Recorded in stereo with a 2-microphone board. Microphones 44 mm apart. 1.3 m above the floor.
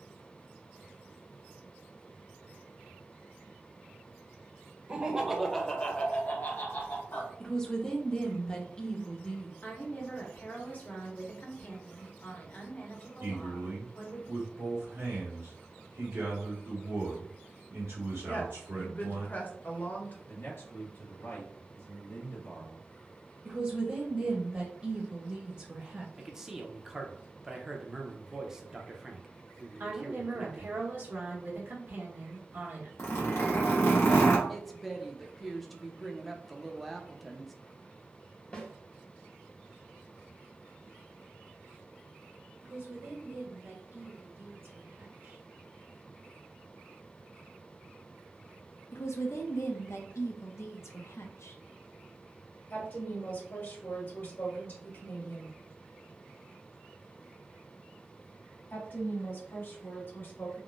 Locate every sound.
4.9 s laughter: 25° right (ahead or behind), 0.8 m; by 7.3 s 65° left (ahead or behind), 1.3 m
7.4 s a woman speaking: 15° left (ahead or behind), 0.6 m
9.6 s a woman speaking: 40° left (ahead or behind), 1.0 m
13.2 s a man speaking: 75° right (ahead or behind), 1.5 m
18.3 s a woman speaking: 40° left (ahead or behind), 0.7 m
20.3 s a man speaking: 65° left (ahead or behind), 1.4 m
23.4 s a woman speaking: 35° right (ahead or behind), 0.8 m
26.2 s a man speaking: 10° right (ahead or behind), 0.5 m
29.8 s a woman speaking: 55° right (ahead or behind), 1.1 m
33.0 s a zipper: 80° left, 1.0 m
34.5 s a woman speaking: centre (ahead or behind), 0.5 m
38.5 s a snare drum: 25° left (ahead or behind), 0.8 m
42.6 s a woman speaking: 70° right (ahead or behind), 1.6 m
48.9 s a woman speaking: 75° left (ahead or behind), 0.5 m
52.7 s a woman speaking: 60° left (ahead or behind), 1.6 m
58.7 s a woman speaking: 50° left (ahead or behind), 1.5 m